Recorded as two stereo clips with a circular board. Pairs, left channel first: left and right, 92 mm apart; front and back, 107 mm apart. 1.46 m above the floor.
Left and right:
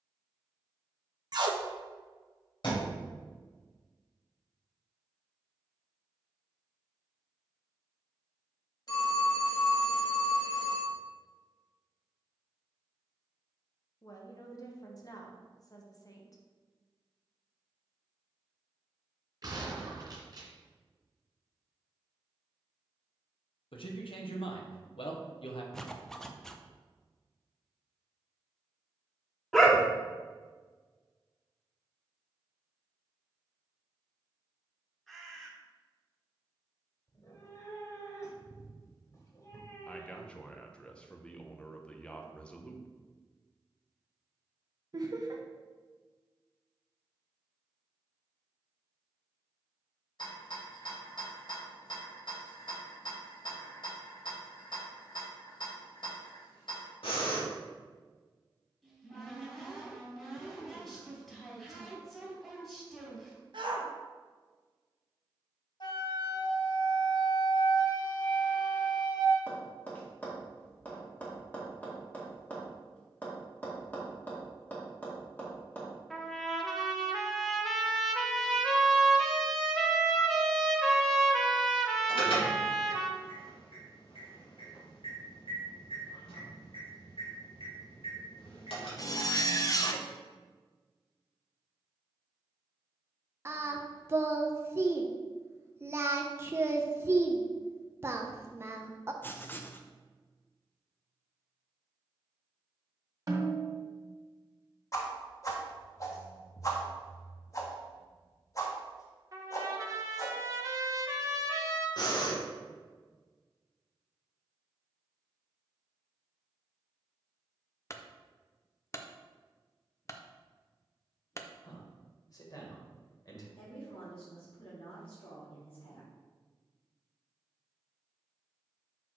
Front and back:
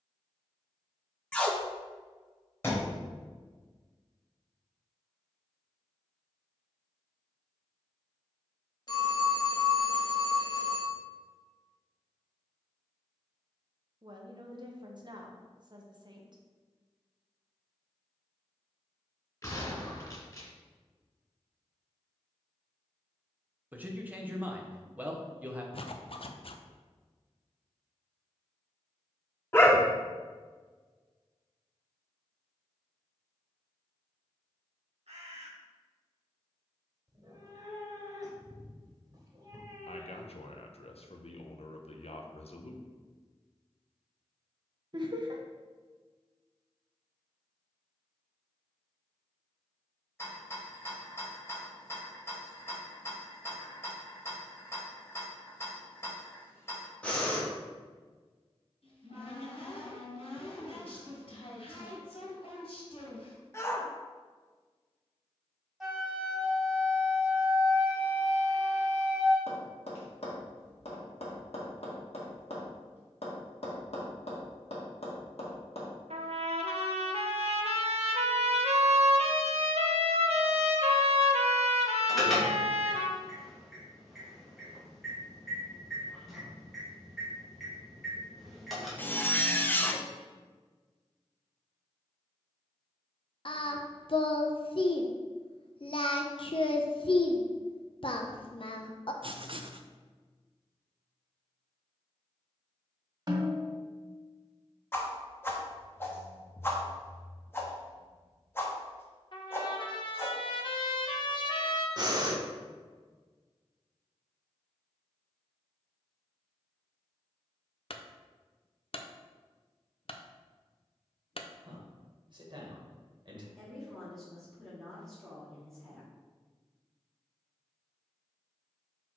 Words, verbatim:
Well, you know the difference now, says the saint. But should you change your mind, well, you'll have to... I got your address from the owner of the yacht Resolute. Heizung und Stift. Appelsien, laat je zien, pas maar op. Huh. Sit down. And every Hollandus must put a knot of straw in his hair.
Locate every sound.
1.3 s tape being pulled: 75° right, 0.8 m
2.6 s a thud: 65° left, 2.5 m
8.9 s a phone ringing: 50° left, 1.6 m
14.0 s a woman speaking: 135° left, 1.0 m
19.4 s a gunshot: 55° right, 2.5 m
23.7 s a man speaking: 105° left, 1.1 m
25.7 s a zipper: 5° left, 0.6 m
29.5 s a dog barking: 10° left, 1.0 m
35.1 s a bird: straight behind, 1.5 m
37.1 s a cat meowing: 135° left, 1.9 m
39.9 s a man speaking: 10° left, 0.8 m
44.9 s laughter: 135° right, 0.7 m
50.2 s a rattle: 65° left, 3 m
57.0 s breathing: 80° left, 1.8 m
58.8 s a cupboard door: 5° left, 2.5 m
63.5 s a shout: 65° right, 1.2 m
65.8 s a flute: 95° left, 2 m
69.5 s tapping: 20° left, 2.0 m
76.1 s a trumpet: straight behind, 0.8 m
82.1 s an alarm: 90° left, 2 m
89.0 s a zipper: 65° left, 0.5 m
93.5 s singing: 30° right, 0.7 m
99.2 s writing: 155° left, 0.5 m
103.3 s a snare drum: 135° right, 1.7 m
104.9 s a whoosh: 60° left, 1.0 m
109.3 s a trumpet: 40° right, 0.9 m
112.0 s breathing: 130° left, 1.1 m
117.9 s a clunk: 30° left, 0.6 m
121.6 s a man speaking: 140° left, 1.7 m
123.6 s a woman speaking: 90° left, 3 m